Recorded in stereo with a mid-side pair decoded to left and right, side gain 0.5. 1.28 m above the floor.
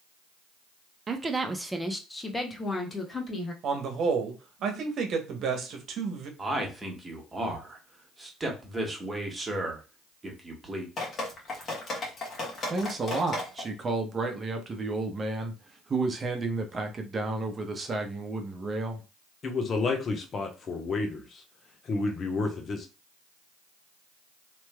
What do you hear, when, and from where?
1.1 s a woman speaking: 35° right, 0.6 m; by 3.5 s 35° left, 1.7 m
3.6 s a man speaking: 60° right, 1.1 m
6.4 s a man speaking: 20° right, 1.5 m
11.0 s dripping: 45° left, 1.5 m
12.7 s a man speaking: 35° right, 0.9 m
19.4 s a man speaking: 45° left, 1.1 m